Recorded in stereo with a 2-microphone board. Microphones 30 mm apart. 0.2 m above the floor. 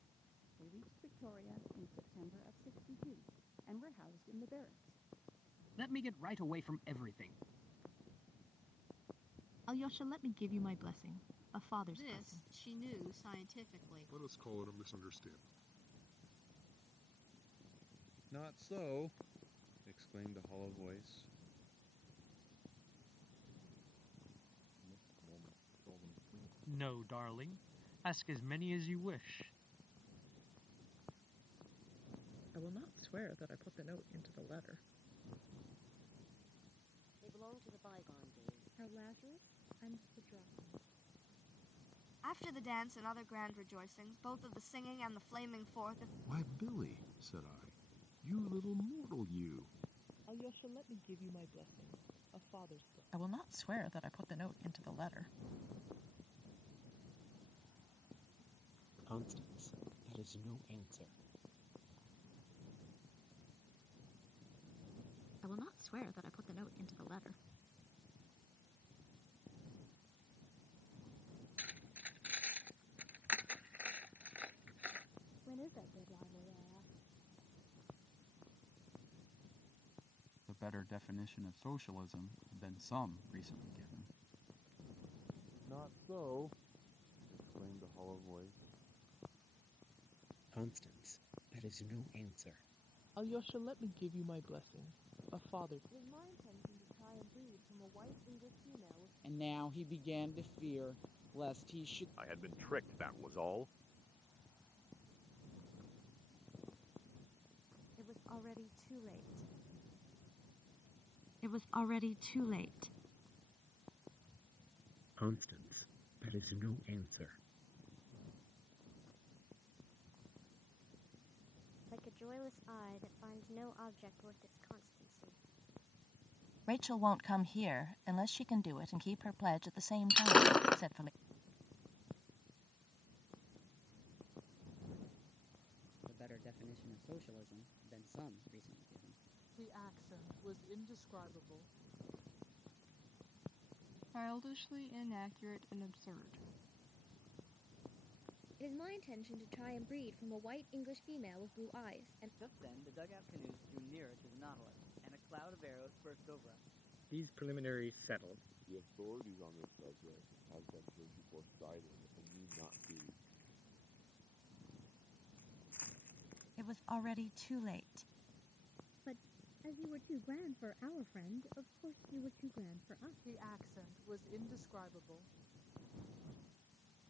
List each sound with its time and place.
0.6 s a woman speaking: 20° left (ahead or behind)
5.8 s a man speaking: 20° left (ahead or behind)
9.7 s a woman speaking: 40° right (ahead or behind)
11.9 s a woman speaking: 20° left (ahead or behind)
14.1 s a man speaking: 25° right (ahead or behind)
18.3 s a man speaking: 10° left (ahead or behind)
24.8 s a man speaking: 85° right
26.7 s a woman speaking: 35° right (ahead or behind)
32.5 s a woman speaking: 40° right (ahead or behind)
37.2 s a woman speaking: 10° right (ahead or behind)
38.8 s a woman speaking: 50° left (ahead or behind)
42.2 s a woman speaking: 20° left (ahead or behind)
46.3 s a man speaking: 20° right (ahead or behind)
50.3 s a woman speaking: 65° left (ahead or behind)
53.1 s a woman speaking: 20° right (ahead or behind)
59.1 s a woman speaking: 20° left (ahead or behind)
65.4 s a woman speaking: 25° left (ahead or behind)
71.6 s cutlery clinking: 45° right (ahead or behind)
75.5 s a woman speaking: 60° left (ahead or behind)
80.5 s a man speaking: 20° left (ahead or behind)
85.7 s a man speaking: 70° right (ahead or behind)
90.5 s a woman speaking: 15° right (ahead or behind)
93.2 s a woman speaking: 40° right (ahead or behind)
95.9 s a woman speaking: 80° right
99.2 s a woman speaking: centre (ahead or behind)
102.2 s a man speaking: 35° right (ahead or behind)
108.0 s a woman speaking: 10° left (ahead or behind)
111.4 s a woman speaking: 30° left (ahead or behind)
115.2 s a woman speaking: 65° right (ahead or behind)
121.9 s a woman speaking: 5° right (ahead or behind)
126.7 s a woman speaking: 20° left (ahead or behind)
130.1 s breaking glass: 30° left (ahead or behind)
136.1 s a man speaking: 10° left (ahead or behind)
139.6 s a woman speaking: 5° right (ahead or behind)
144.1 s a woman speaking: 35° right (ahead or behind)
148.6 s a woman speaking: 10° right (ahead or behind)
152.4 s a man speaking: 55° right (ahead or behind)
157.1 s a man speaking: 55° right (ahead or behind)
158.7 s a man speaking: 75° right (ahead or behind)
162.3 s keys jangling: 55° left (ahead or behind)
166.6 s a woman speaking: 15° left (ahead or behind)
169.1 s a woman speaking: 65° left (ahead or behind)
173.2 s a woman speaking: 15° right (ahead or behind)